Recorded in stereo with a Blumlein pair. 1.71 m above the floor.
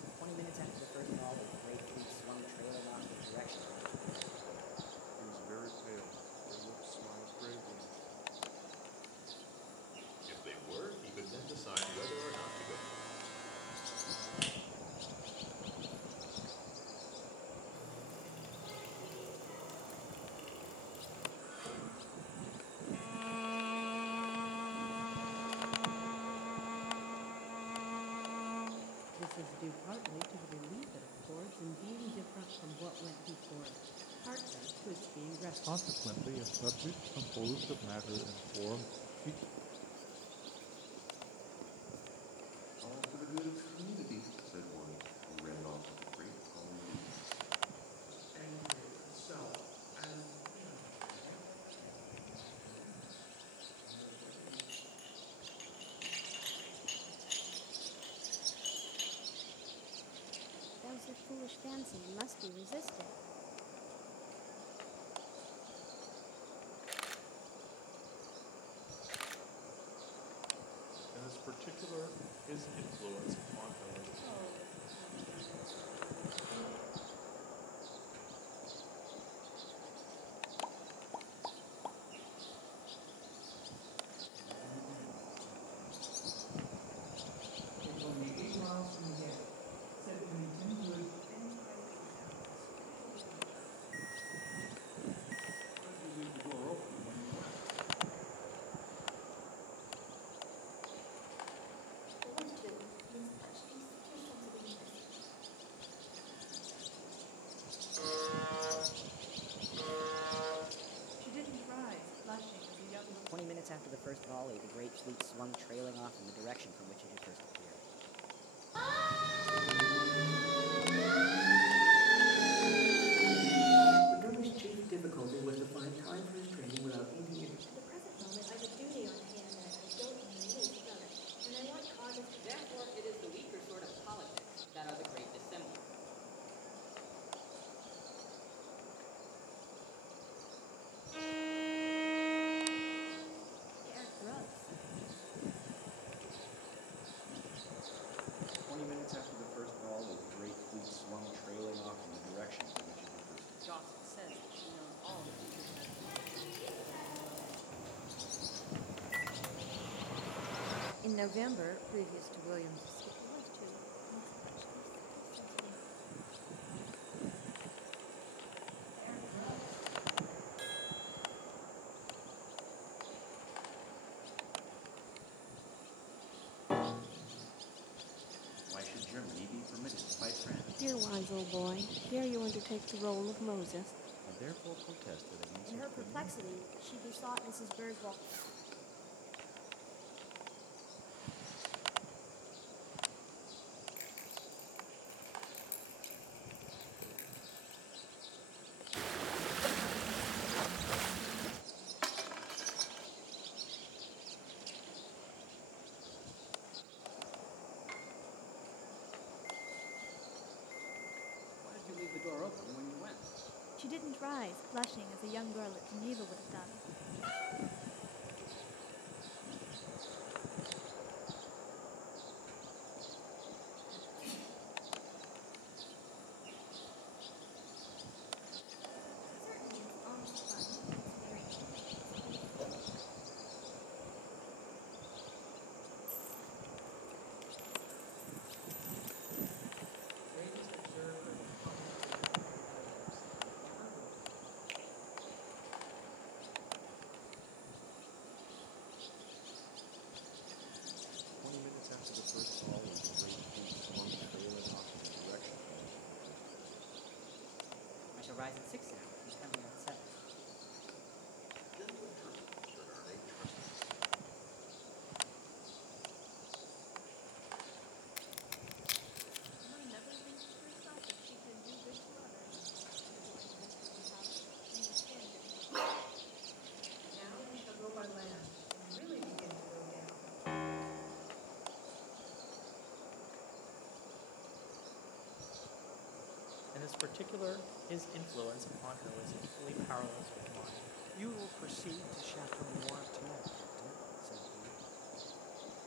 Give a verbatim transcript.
twenty minutes after the first ball, the grapefruit swung trailer in opposite directions. He was very pale. Their lips smiled bravely. If they were, he could then decide whether or not to go. This is due partly to the relief it affords in being different from what went before it, partly to its being rested. Consequently, a subject composed of matter and form speaks. All for the good of the community, said one, who ran off with a great calling breeze. Angry at itself, and that was a foolish fancy and must be resisted. And this particular his influence upon her. It's only eight miles from here. Said Pennington would end by you leave the door open when you left? I wanted to use touch to secure sense of interest. She didn't rise, blushing as a young woman. Twenty minutes after the first volley, the great fleet swung trailing off in the direction from which it had first appeared. Difficulty was to find time for his training without eating it. At the present moment, I have a duty on hand that I don't want to lose from it, and I want causes to... Therefore, it is the weaker sort of politics that are the great dissimilar. They are drugs. Twenty minutes after the first ball, the great fleet swung trailing off in the direction from which it had first. Jocelyn says that she knows all the features of it. In November, previous to William's escape, he was too. Why should Germany be permitted to fight France? Dear wise old boy, dare you undertake the role of Moses? And therefore protested against. In her perplexity, she besought Missus Birdwell. You leave the door open when you went. She didn't rise, blushing as a young girl at Geneva would have done. Certainly, it's almost fun. It's very greatest observer. After the first ball, the great fleet swung trailing off in the direction. I shall rise at six now. He's coming at seven. Gentle interpreters, but are they trusted? One never thinks to herself if she can do good to others. Now we shall go by land and really begin to go down. In this particular, his influence upon her was equally powerless with mine. You will proceed to Chateau Noir tonight, Captain, said he.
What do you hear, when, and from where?
0.2 s a man speaking: 55° left, 1.9 m
5.2 s a man speaking: 35° right, 2 m
10.3 s a man speaking: straight ahead, 4.5 m
11.8 s a buzzer: straight ahead, 2.5 m
17.7 s a running tap: 20° left, 6 m
21.4 s dishes clattering: 5° right, 5 m
22.9 s a violin: 15° left, 1.9 m
29.1 s a woman speaking: 10° right, 1.8 m
35.7 s a man speaking: 15° right, 0.9 m
39.4 s writing: 65° right, 0.8 m
42.8 s a man speaking: 35° left, 4 m
48.0 s a woman speaking: 35° left, 6.5 m
51.1 s a man speaking: 70° left, 3 m
54.7 s dishes clattering: 15° left, 8 m
60.8 s a woman speaking: 10° right, 0.5 m
66.9 s a camera shutter: 5° right, 1.1 m
71.1 s a man speaking: straight ahead, 3 m
74.2 s a woman speaking: 55° right, 3.5 m
76.3 s dishes clattering: 65° left, 5.5 m
80.6 s a pop: 20° left, 1.2 m
84.3 s a man speaking: 35° left, 8.5 m
87.8 s a woman speaking: 45° right, 4 m
91.2 s a woman speaking: 15° left, 9 m
93.9 s a ringtone: 10° right, 3 m
95.7 s a man speaking: 30° left, 4 m
102.2 s a woman speaking: 30° left, 6 m
108.0 s a buzzer: 40° right, 5 m
111.2 s a woman speaking: 40° right, 3 m
113.3 s a man speaking: 20° right, 0.7 m
118.8 s a siren: 10° right, 4.5 m
124.1 s a man speaking: 5° left, 6 m
127.7 s a woman speaking: 5° left, 5 m
132.4 s a man speaking: 10° right, 4.5 m
141.1 s a violin: 5° right, 1.6 m
143.9 s a woman speaking: 35° left, 3 m
148.7 s a man speaking: 10° right, 4 m
153.7 s a woman speaking: 30° right, 3 m
155.1 s a running tap: 40° left, 2 m
157.7 s a microwave: straight ahead, 0.8 m
161.0 s a woman speaking: 50° right, 0.7 m
163.2 s a woman speaking: 60° left, 0.6 m
169.0 s a woman speaking: 70° right, 4 m
170.6 s a chime: 10° right, 7 m
176.7 s a piano: 10° left, 0.6 m
178.7 s a man speaking: 15° left, 3 m
180.8 s a woman speaking: 10° left, 0.6 m
184.3 s a man speaking: 35° right, 1.0 m
185.7 s a woman speaking: straight ahead, 2 m
188.2 s a zipper: 60° right, 1.7 m
194.0 s a bell: 65° left, 5 m
197.0 s a thud: 65° left, 3 m
198.9 s breathing: 25° right, 0.5 m
202.0 s breaking glass: 10° right, 2.5 m
207.9 s a piano: 20° right, 5.5 m
209.4 s a ringtone: 55° left, 3 m
211.6 s a man speaking: 15° left, 3 m
213.8 s a woman speaking: 25° left, 0.5 m
217.2 s a cat meowing: 40° left, 3.5 m
223.9 s a sneeze: 40° left, 8 m
229.4 s a woman speaking: 50° left, 3 m
232.6 s a whoosh: 20° left, 4.5 m
236.1 s a dropped coin: straight ahead, 5 m
240.2 s a woman speaking: 55° right, 3 m
244.7 s a finger snap: 25° right, 1.8 m
251.4 s a man speaking: 60° right, 0.6 m
258.2 s a man speaking: 10° right, 3.5 m
261.8 s a man speaking: 15° left, 6.5 m
268.2 s a crack: 35° left, 0.9 m
269.6 s a woman speaking: 40° left, 2.5 m
275.7 s a dog barking: 15° right, 7.5 m
277.1 s a woman speaking: 15° right, 8.5 m
280.5 s a piano: 20° left, 1.6 m
286.7 s a man speaking: 40° left, 1.6 m
291.1 s a man speaking: 5° right, 0.9 m